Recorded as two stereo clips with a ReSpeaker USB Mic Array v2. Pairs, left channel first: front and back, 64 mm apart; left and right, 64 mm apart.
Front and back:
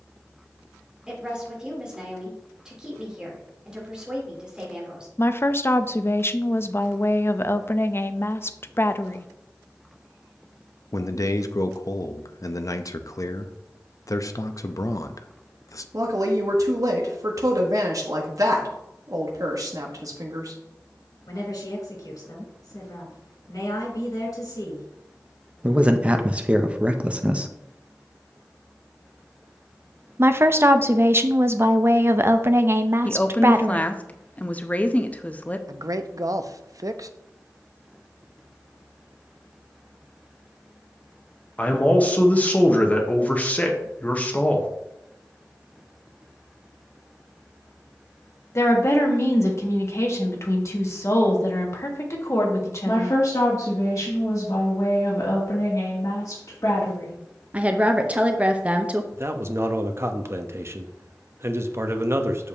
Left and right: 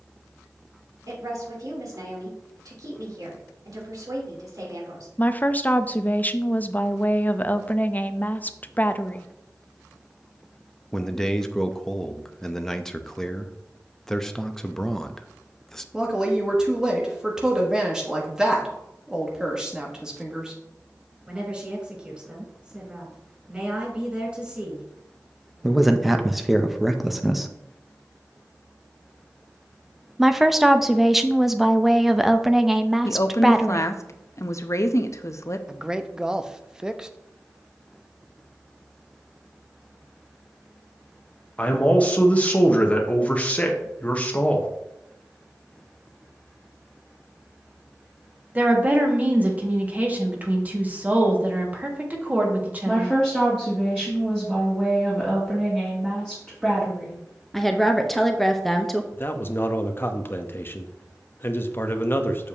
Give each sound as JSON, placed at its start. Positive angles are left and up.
{"t": 1.1, "sound": "a woman speaking", "azimuth_deg": -105, "distance_m": 3.0}
{"t": 5.2, "sound": "a woman speaking", "azimuth_deg": 35, "distance_m": 0.5}
{"t": 10.9, "sound": "a man speaking", "azimuth_deg": 10, "distance_m": 0.5}
{"t": 15.9, "sound": "a woman speaking", "azimuth_deg": -170, "distance_m": 1.1}
{"t": 21.3, "sound": "a woman speaking", "azimuth_deg": -20, "distance_m": 3.5}
{"t": 25.6, "sound": "a man speaking", "azimuth_deg": -175, "distance_m": 0.6}
{"t": 30.2, "sound": "a woman speaking", "azimuth_deg": -175, "distance_m": 0.5}
{"t": 33.0, "sound": "a woman speaking", "azimuth_deg": 65, "distance_m": 0.7}
{"t": 35.7, "sound": "a man speaking", "azimuth_deg": -170, "distance_m": 0.6}
{"t": 41.6, "sound": "a man speaking", "azimuth_deg": 45, "distance_m": 0.9}
{"t": 48.5, "sound": "a woman speaking", "azimuth_deg": -30, "distance_m": 1.6}
{"t": 52.9, "sound": "a woman speaking", "azimuth_deg": -15, "distance_m": 2.0}
{"t": 57.5, "sound": "a woman speaking", "azimuth_deg": 170, "distance_m": 0.6}
{"t": 59.1, "sound": "a man speaking", "azimuth_deg": 140, "distance_m": 0.8}